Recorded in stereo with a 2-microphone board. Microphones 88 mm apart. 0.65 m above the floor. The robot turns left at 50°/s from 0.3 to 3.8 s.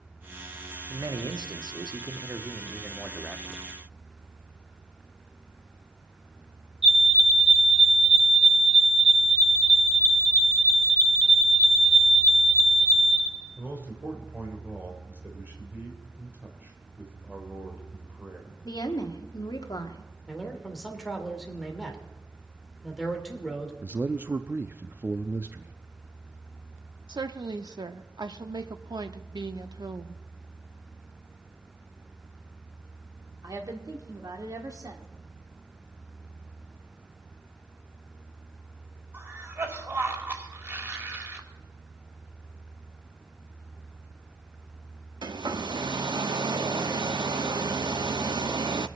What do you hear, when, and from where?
0.9 s a man speaking: 65° right, 0.9 m; by 3.6 s 155° left, 0.9 m
6.8 s a fire alarm: 60° right (ahead or behind), 4.5 m
13.6 s a man speaking: 20° right (ahead or behind), 3 m
18.6 s a woman speaking: 50° left (ahead or behind), 1.3 m
20.3 s a man speaking: centre (ahead or behind), 2.5 m
23.8 s a man speaking: 25° right (ahead or behind), 0.5 m
27.1 s a woman speaking: 55° right (ahead or behind), 0.8 m
33.4 s a woman speaking: 45° right (ahead or behind), 1.8 m
39.1 s a cough: 25° right (ahead or behind), 2.5 m
45.2 s a hair dryer: 55° right (ahead or behind), 0.5 m